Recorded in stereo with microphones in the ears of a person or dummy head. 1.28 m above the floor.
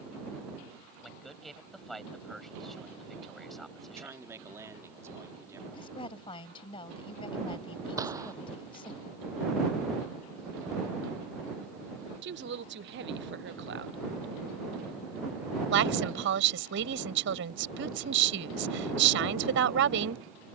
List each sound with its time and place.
1.0 s a man speaking: centre (ahead or behind)
3.9 s a man speaking: 10° right (ahead or behind)
5.7 s a woman speaking: 35° left (ahead or behind)
8.0 s a gunshot: 20° right (ahead or behind)
12.2 s a woman speaking: 55° right (ahead or behind)
15.7 s a woman speaking: 70° right (ahead or behind)